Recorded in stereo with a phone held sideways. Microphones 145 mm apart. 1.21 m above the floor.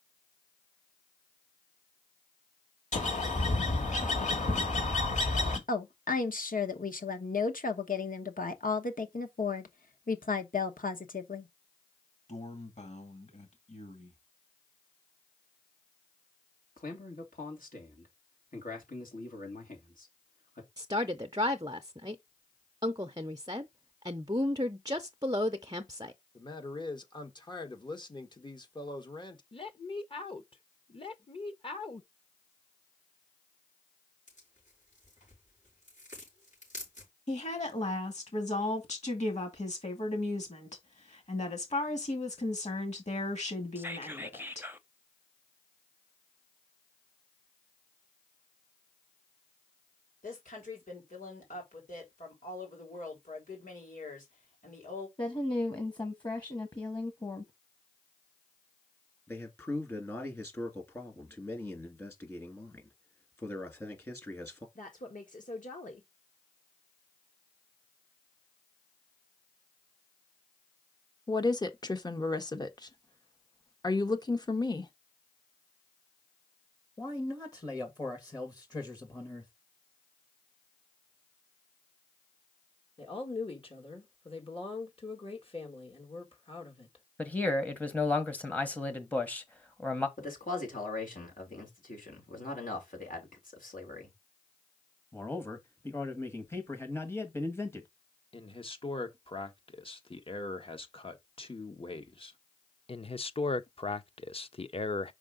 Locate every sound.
2.9 s a bird: 60° left (ahead or behind), 1.6 m
5.7 s a woman speaking: 85° left, 1.1 m
12.3 s a man speaking: 55° left (ahead or behind), 2 m
16.8 s a man speaking: 80° left, 2.5 m
20.8 s a woman speaking: 30° right (ahead or behind), 0.5 m
26.4 s a man speaking: 35° left (ahead or behind), 1.2 m
29.5 s a woman speaking: 40° left (ahead or behind), 0.6 m
34.3 s tearing paper: 65° left (ahead or behind), 4.5 m
37.3 s a woman speaking: 55° left (ahead or behind), 2.5 m
43.8 s whispering: 15° right (ahead or behind), 0.8 m
50.2 s a woman speaking: 75° left (ahead or behind), 3.5 m
55.2 s a woman speaking: 30° left (ahead or behind), 1.1 m
59.3 s a man speaking: 20° left (ahead or behind), 2.5 m
64.8 s a woman speaking: 70° left (ahead or behind), 1.3 m
71.3 s a woman speaking: 30° left (ahead or behind), 1.0 m
77.0 s a man speaking: 25° left (ahead or behind), 1.7 m
83.0 s a woman speaking: 40° left (ahead or behind), 2 m
87.2 s a man speaking: 10° left (ahead or behind), 1.3 m
90.2 s a man speaking: 80° left, 3 m
95.1 s a man speaking: 20° left (ahead or behind), 1.5 m
98.3 s a man speaking: 40° left (ahead or behind), 1.2 m
102.9 s a man speaking: 45° left (ahead or behind), 0.5 m